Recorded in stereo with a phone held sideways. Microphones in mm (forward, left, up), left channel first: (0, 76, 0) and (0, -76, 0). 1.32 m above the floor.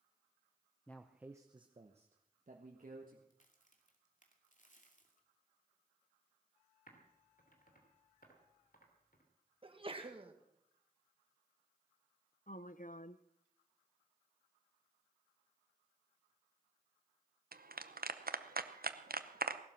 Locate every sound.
0.9 s a man speaking: 10° left (ahead or behind), 0.7 m; by 3.2 s 65° right (ahead or behind), 1.9 m
3.3 s a crack: 60° left (ahead or behind), 2.5 m
6.9 s typing on a keyboard: 70° left (ahead or behind), 2.5 m
9.6 s a sneeze: 35° right (ahead or behind), 1.9 m
12.5 s a woman speaking: 60° left (ahead or behind), 0.6 m
17.5 s a clap: 85° right, 0.8 m